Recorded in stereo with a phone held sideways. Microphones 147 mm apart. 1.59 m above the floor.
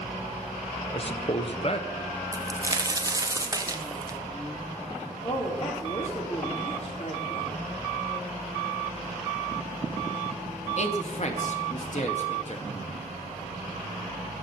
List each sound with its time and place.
0.9 s a man speaking: 40° left (ahead or behind), 0.8 m
2.3 s a crack: 25° right (ahead or behind), 0.7 m
5.2 s a woman speaking: 55° left (ahead or behind), 3 m
10.8 s a man speaking: 50° left (ahead or behind), 1.1 m